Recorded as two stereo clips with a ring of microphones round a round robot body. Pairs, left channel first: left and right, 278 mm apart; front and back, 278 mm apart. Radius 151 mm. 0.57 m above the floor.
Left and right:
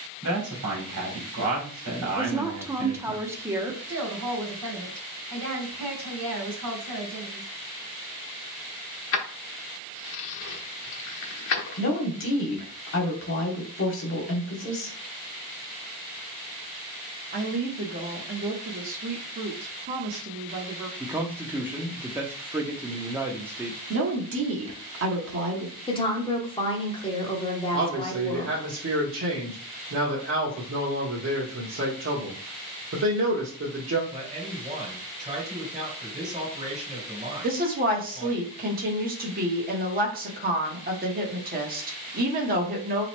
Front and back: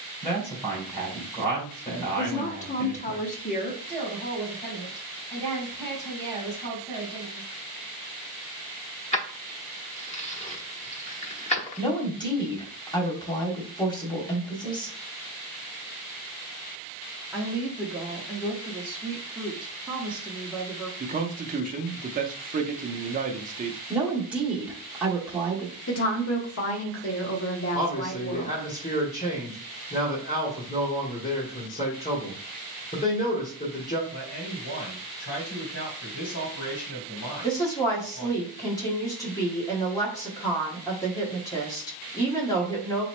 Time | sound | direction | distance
0.2 | a man speaking | 80° right | 1.8 m
2.2 | a woman speaking | 20° right | 0.8 m
3.9 | a woman speaking | 80° right | 1.7 m
9.1 | keys jangling | 60° left | 1.1 m
11.8 | a woman speaking | 70° left | 1.4 m
17.3 | a woman speaking | 100° right | 0.7 m
21.0 | a man speaking | 165° right | 0.6 m
23.9 | a woman speaking | 95° right | 1.2 m
25.9 | a woman speaking | 20° left | 1.1 m
27.7 | a man speaking | 60° right | 1.1 m
34.1 | a man speaking | 25° right | 2.5 m
37.4 | a woman speaking | 70° right | 1.2 m